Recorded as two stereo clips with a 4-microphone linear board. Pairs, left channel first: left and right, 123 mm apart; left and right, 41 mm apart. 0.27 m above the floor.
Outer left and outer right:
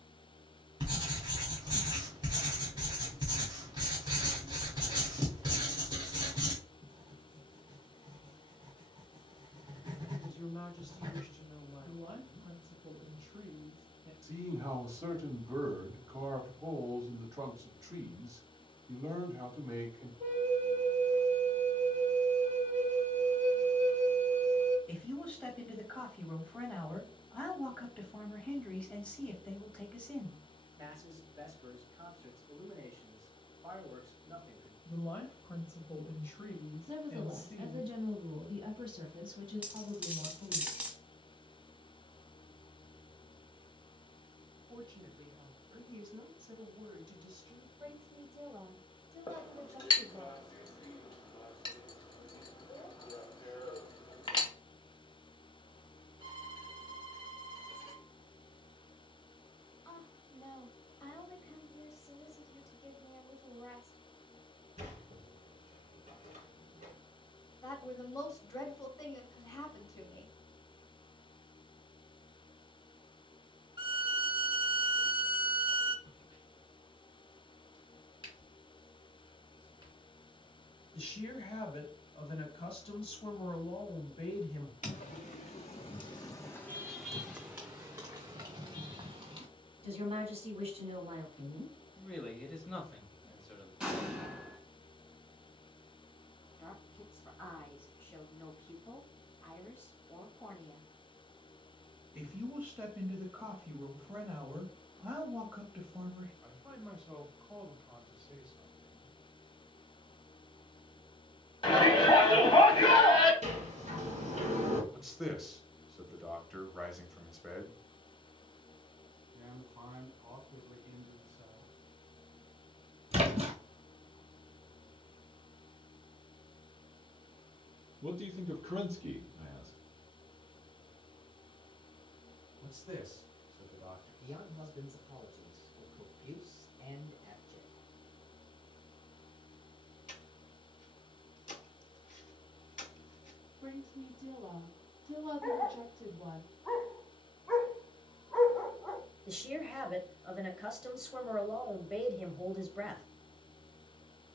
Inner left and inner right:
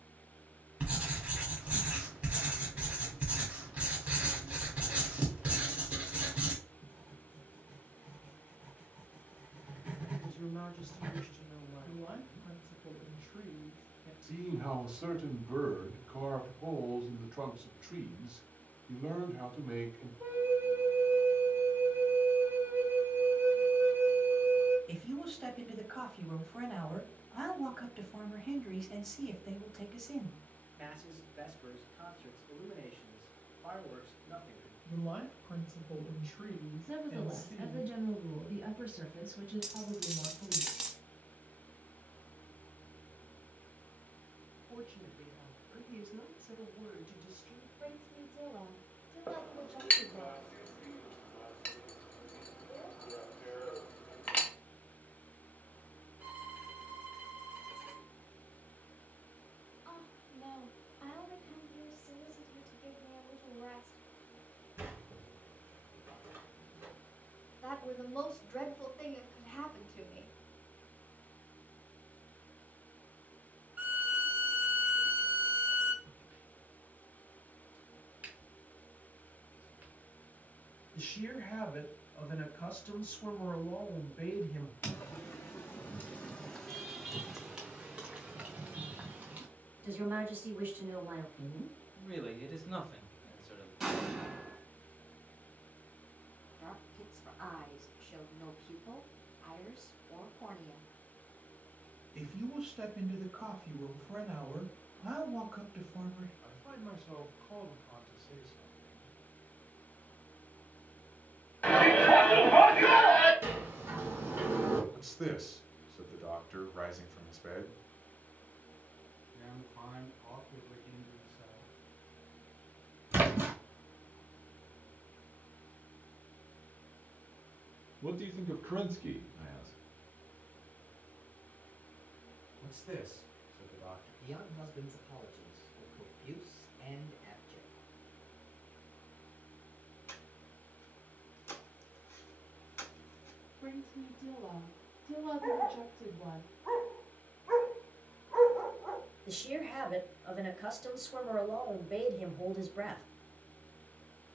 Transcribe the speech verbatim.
Does your majesty wish to know my life principle in trees? Seeing how a certain bird carved holes in the trunks of trees, he learned how to make an... If you will step into the coffee room for an hour, I'll walk up to Farmer Hendry's and see if they will take us in. Masses, vespers, concerts, illuminations, fireworks, nothing could... The life principle in trees... Nevertheless, as a general rule, the upper surface, which is probably more polluted... Fortunately, however, he has not said a word to disturb... Brings me Zillow. Zillow in the chocolate box. Oh, no. I only come here to solicit you to give me a little rest. That were the most dreadful thing that could happen to me. The sheer habit of an accustomed swimmer alone bade him... Does your majesty wish to know my opinion? Really, it is nothing. That sort of... Dark pits for eyes showed no pupil, iris, or cornea. If you will step into the coffee room for an hour, I'll walk up to Farmer... I find myself called upon to say something. What's this? Said the doctor, rising from his bed. Sam climbed awkwardly into the cell. What do you think of Kerensky? I asked. What's this? Said the doctor. The young husband's apologies were profuse and abject. Brings me Dilla. Dilla the rejected one. The sheer habit of an accustomed swimmer alone bade him hold his breath.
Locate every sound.
0.8 s writing: 35° right (ahead or behind), 1.7 m
6.8 s writing: 35° right (ahead or behind), 0.6 m
10.2 s a woman speaking: 30° left (ahead or behind), 1.1 m
11.8 s a woman speaking: 35° right (ahead or behind), 1.1 m
14.2 s a man speaking: 25° right (ahead or behind), 1.3 m
20.2 s a flute: 75° right (ahead or behind), 1.2 m
24.9 s a man speaking: 10° left (ahead or behind), 1.3 m
30.8 s a man speaking: 25° right (ahead or behind), 1.1 m
34.9 s a woman speaking: 20° left (ahead or behind), 1.0 m
36.9 s a woman speaking: 40° right (ahead or behind), 2.0 m
39.6 s a dropped coin: 10° right (ahead or behind), 0.8 m
44.7 s a woman speaking: 35° right (ahead or behind), 1.2 m
47.8 s a woman speaking: 20° right (ahead or behind), 1.1 m
49.3 s a clink: 35° left (ahead or behind), 0.8 m
56.2 s a violin: 40° right (ahead or behind), 1.5 m
59.9 s a woman speaking: 25° left (ahead or behind), 1.5 m
64.8 s a sliding door: 70° right (ahead or behind), 2.5 m
67.6 s a woman speaking: 25° left (ahead or behind), 1.0 m
73.8 s a violin: 35° right (ahead or behind), 0.5 m
76.0 s a crack: 40° right (ahead or behind), 2.0 m
80.9 s a woman speaking: 45° left (ahead or behind), 1.2 m
84.8 s footsteps: 75° left (ahead or behind), 1.2 m; by 89.5 s 40° right (ahead or behind), 2.0 m
89.8 s a woman speaking: 50° right (ahead or behind), 2 m
92.0 s a man speaking: 5° left (ahead or behind), 1.1 m
93.8 s an explosion: 5° right (ahead or behind), 1.9 m
96.6 s a woman speaking: 20° left (ahead or behind), 1.1 m
102.1 s a man speaking: 15° right (ahead or behind), 1.0 m
106.4 s a man speaking: 5° right (ahead or behind), 1.1 m
111.6 s a shout: 40° left (ahead or behind), 1.4 m
113.4 s a sliding door: 65° right (ahead or behind), 1.7 m
114.9 s a man speaking: centre (ahead or behind), 0.9 m
119.3 s a man speaking: 20° right (ahead or behind), 1.8 m
123.1 s a splash: 55° right (ahead or behind), 1.4 m
128.0 s a man speaking: 60° right (ahead or behind), 2.0 m
132.6 s a man speaking: 40° right (ahead or behind), 2 m
134.2 s a man speaking: 30° right (ahead or behind), 2.0 m
140.1 s breathing: 75° left (ahead or behind), 0.7 m
143.6 s a woman speaking: 35° right (ahead or behind), 1.8 m
145.4 s a dog barking: 10° left (ahead or behind), 0.6 m
149.3 s a woman speaking: 5° right (ahead or behind), 0.9 m